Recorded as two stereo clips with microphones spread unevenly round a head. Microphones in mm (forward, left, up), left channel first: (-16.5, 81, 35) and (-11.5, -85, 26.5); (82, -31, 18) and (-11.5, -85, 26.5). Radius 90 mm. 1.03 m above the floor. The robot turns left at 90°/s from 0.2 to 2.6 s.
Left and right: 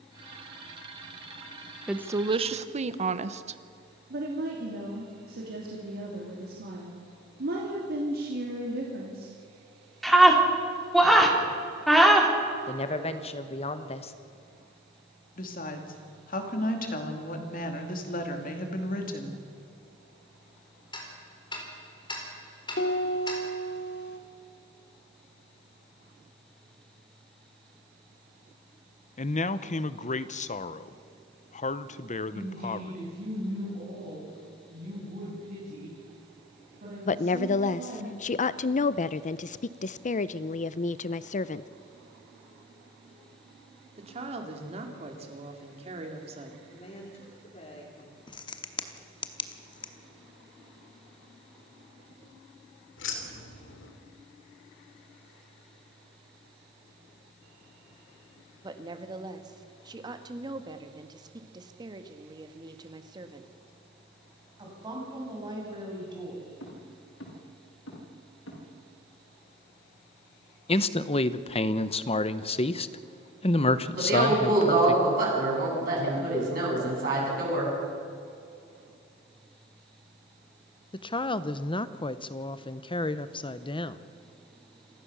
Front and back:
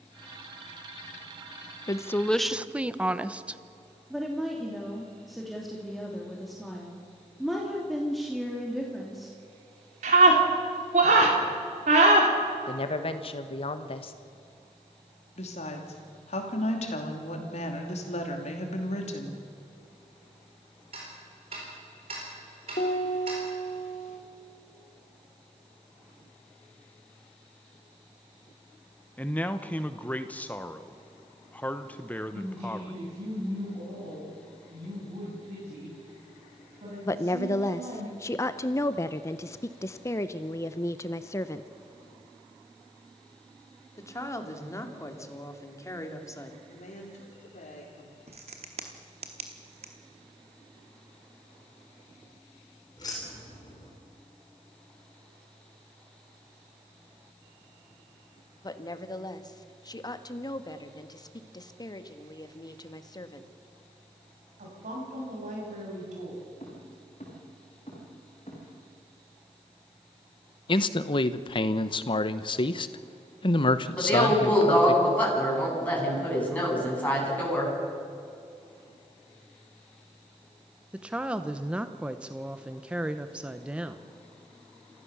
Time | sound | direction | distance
1.9 | a woman speaking | 5° right | 0.9 m
4.1 | a woman speaking | 60° right | 2.5 m
10.0 | a scream | straight behind | 3.5 m
12.7 | a woman speaking | 40° left | 1.3 m
15.4 | a woman speaking | 50° left | 2.5 m
20.9 | ticking | 155° left | 4 m
22.8 | a piano | 60° left | 2 m
29.2 | a man speaking | 95° left | 0.8 m
32.3 | a woman speaking | 130° right | 6 m
37.1 | a woman speaking | 75° left | 0.5 m
44.0 | a woman speaking | 30° right | 2.5 m
46.7 | a woman speaking | 40° left | 3 m
48.3 | a crack | 155° left | 1.1 m
53.0 | keys jangling | 95° left | 3 m
58.6 | a woman speaking | 20° right | 1.5 m
64.6 | a woman speaking | 155° right | 7 m
66.6 | footsteps | 85° left | 7.5 m
70.7 | a man speaking | 45° left | 0.8 m
74.0 | a woman speaking | 45° right | 7.5 m
80.9 | a woman speaking | 130° left | 0.8 m